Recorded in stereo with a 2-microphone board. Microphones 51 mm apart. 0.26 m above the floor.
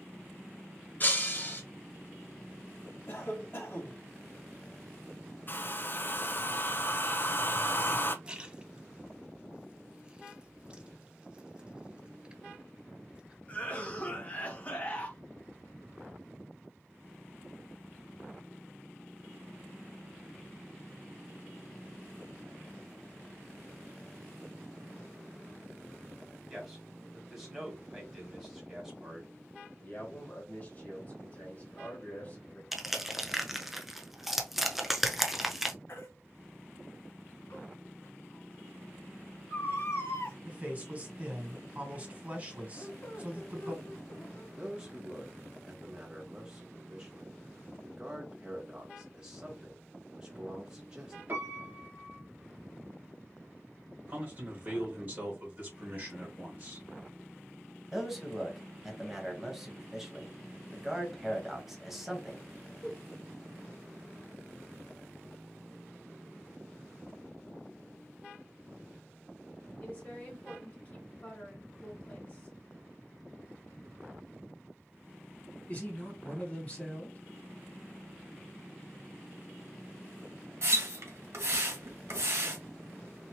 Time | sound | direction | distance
1.0 | breaking glass | 35° left (ahead or behind) | 1.8 m
3.1 | a cough | 40° left (ahead or behind) | 1.5 m
5.5 | a hair dryer | 40° left (ahead or behind) | 0.5 m
8.2 | a splash | 20° right (ahead or behind) | 0.6 m
13.5 | a cough | 30° left (ahead or behind) | 1.1 m
26.5 | a man speaking | 5° right (ahead or behind) | 1.9 m
29.8 | a man speaking | 30° left (ahead or behind) | 1.6 m
32.7 | crushing | 5° right (ahead or behind) | 0.6 m
35.9 | a baby crying | 55° left (ahead or behind) | 1.1 m
40.5 | a man speaking | 25° right (ahead or behind) | 2 m
42.7 | a squeak | 50° left (ahead or behind) | 1.1 m
44.6 | a man speaking | 15° right (ahead or behind) | 0.9 m
51.3 | a piano | 40° right (ahead or behind) | 0.9 m
54.1 | a man speaking | 25° right (ahead or behind) | 1.6 m
57.9 | a man speaking | 5° right (ahead or behind) | 1.1 m
62.8 | a whoosh | 20° left (ahead or behind) | 0.9 m
69.8 | a woman speaking | 35° left (ahead or behind) | 2.0 m
75.7 | a man speaking | 30° left (ahead or behind) | 2 m
80.6 | a splash | 55° right (ahead or behind) | 1.2 m